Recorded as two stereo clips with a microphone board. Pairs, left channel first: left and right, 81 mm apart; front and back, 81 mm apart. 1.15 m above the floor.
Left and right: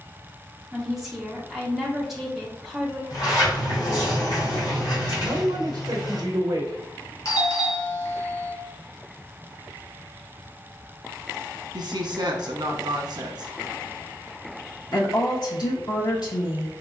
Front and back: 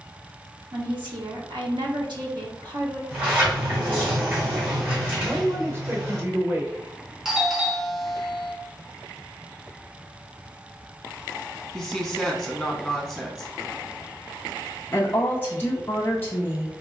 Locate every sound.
0.7 s a woman speaking: 175° right, 1.3 m
3.1 s a sliding door: 115° left, 1.9 m
5.2 s a man speaking: 120° right, 1.1 m
7.2 s a doorbell: 95° left, 1.0 m
11.7 s a woman speaking: 85° right, 0.9 m
14.9 s a woman speaking: 60° left, 0.6 m